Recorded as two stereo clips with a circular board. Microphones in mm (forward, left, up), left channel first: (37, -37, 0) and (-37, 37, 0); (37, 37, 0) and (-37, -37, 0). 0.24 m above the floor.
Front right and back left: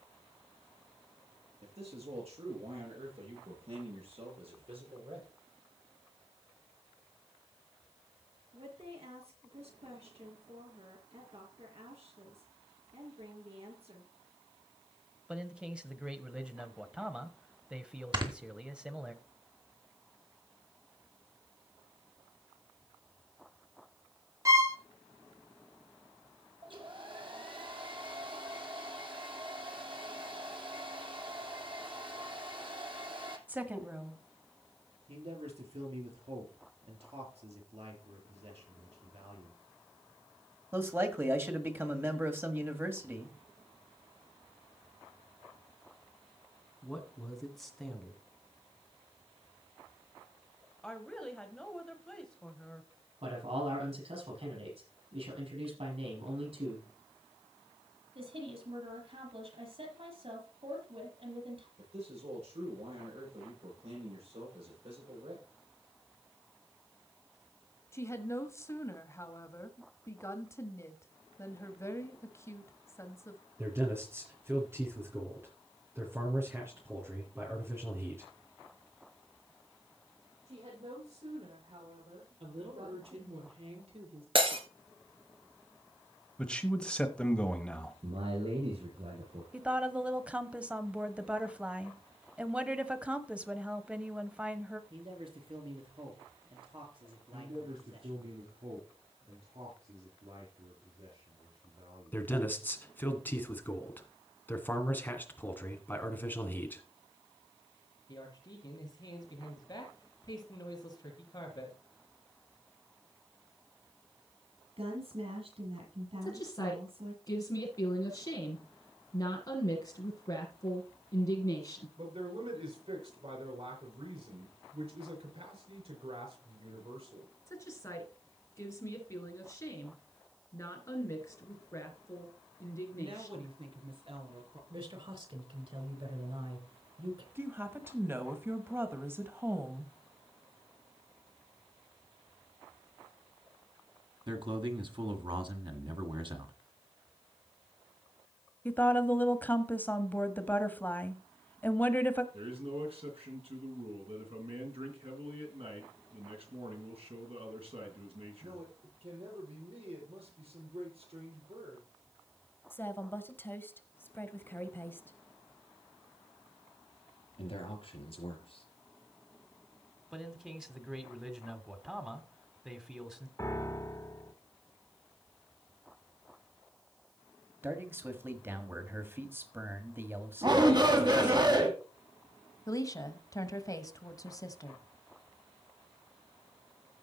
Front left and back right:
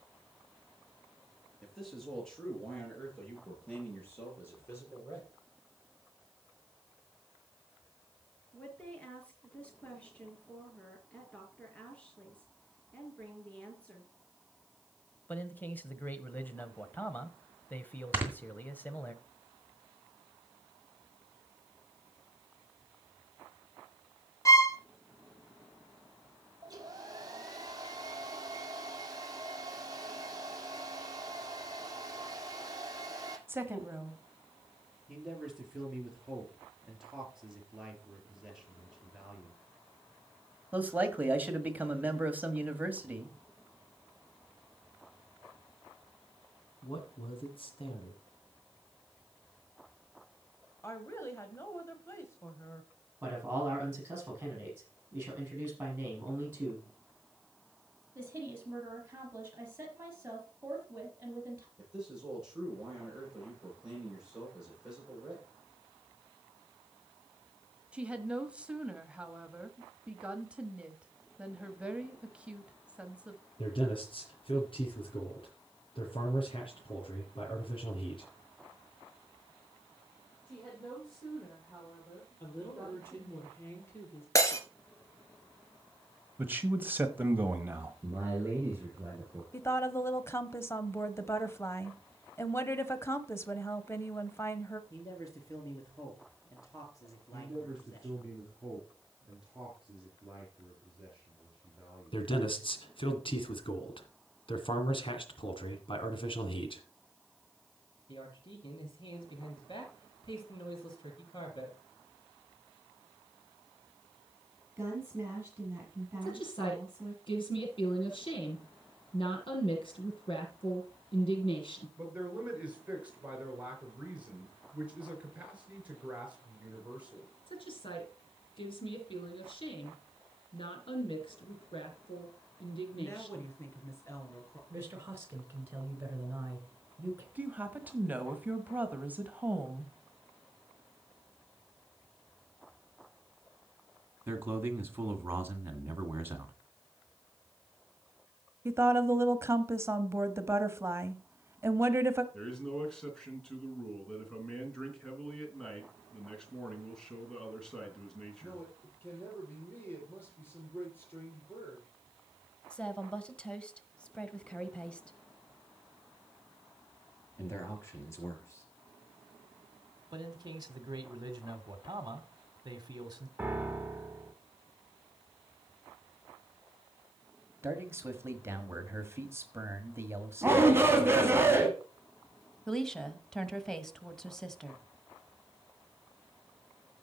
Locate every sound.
1.6 s a man speaking: 135° left, 5 m; by 5.3 s 110° left, 6 m
8.5 s a woman speaking: 125° left, 5 m
15.3 s a man speaking: 75° left, 1.1 m
18.1 s snoring: 160° left, 2.5 m
24.4 s a violin: 90° left, 1.2 m
26.6 s a hair dryer: 170° left, 1.6 m
33.5 s a woman speaking: 170° right, 1.5 m
35.1 s a man speaking: 140° left, 4.5 m
40.7 s a man speaking: 175° left, 1.6 m
46.8 s a man speaking: 40° left, 2.5 m
50.8 s a woman speaking: 30° left, 1.4 m
53.2 s a man speaking: 155° left, 7.5 m
58.1 s a woman speaking: 155° left, 5.5 m
61.8 s a man speaking: 145° left, 9 m
67.9 s a woman speaking: 70° right, 1.3 m
73.6 s a man speaking: 70° left, 3 m
80.5 s a woman speaking: 125° left, 7.5 m
82.4 s a woman speaking: 115° left, 5.5 m
84.3 s breaking glass: 105° left, 2 m
86.4 s a man speaking: 115° right, 1.0 m
88.0 s a man speaking: 160° left, 6.5 m
89.5 s a woman speaking: 70° left, 1.0 m
94.9 s a man speaking: 105° left, 4.5 m
97.3 s a man speaking: 140° left, 4.5 m
102.1 s a man speaking: 25° left, 2 m
108.1 s a man speaking: 5° left, 6.5 m
114.8 s a woman speaking: 155° left, 8 m
116.2 s a woman speaking: 10° left, 6 m
122.0 s a man speaking: 150° left, 5 m
127.5 s a woman speaking: 15° left, 3.5 m
133.0 s a woman speaking: 110° left, 4 m
134.7 s a man speaking: 160° left, 3.5 m
137.3 s a woman speaking: 175° left, 1.3 m
144.3 s a man speaking: 160° left, 1.8 m
148.7 s a woman speaking: 100° right, 1.1 m
152.3 s a man speaking: 130° left, 3.5 m
158.4 s a man speaking: 115° left, 6 m
162.7 s a woman speaking: 20° right, 1.2 m
167.4 s a man speaking: 20° right, 4.5 m
170.1 s a man speaking: 145° right, 1.3 m
173.4 s a piano: 75° right, 0.9 m
177.6 s a man speaking: 175° right, 1.5 m
180.4 s a shout: 165° left, 1.7 m
182.7 s a woman speaking: 40° right, 1.4 m